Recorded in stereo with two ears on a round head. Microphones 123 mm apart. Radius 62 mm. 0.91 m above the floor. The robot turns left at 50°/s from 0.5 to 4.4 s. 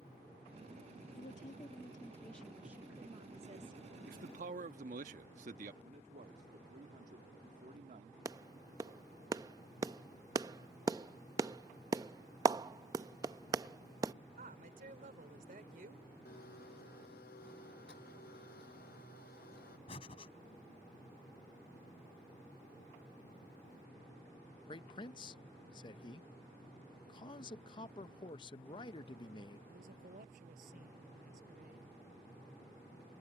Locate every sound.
1.1 s a woman speaking: 70° left; by 3.8 s 65° right
4.1 s a man speaking: 75° right (ahead or behind); by 5.7 s 60° right (ahead or behind)
5.8 s a man speaking: 55° right (ahead or behind)
8.2 s a clap: 25° right (ahead or behind)
14.4 s a woman speaking: 60° right (ahead or behind)
16.2 s a blender: 75° left (ahead or behind)
19.9 s breathing: 45° left (ahead or behind)
24.7 s a man speaking: 35° left (ahead or behind)
29.7 s a man speaking: 60° right (ahead or behind)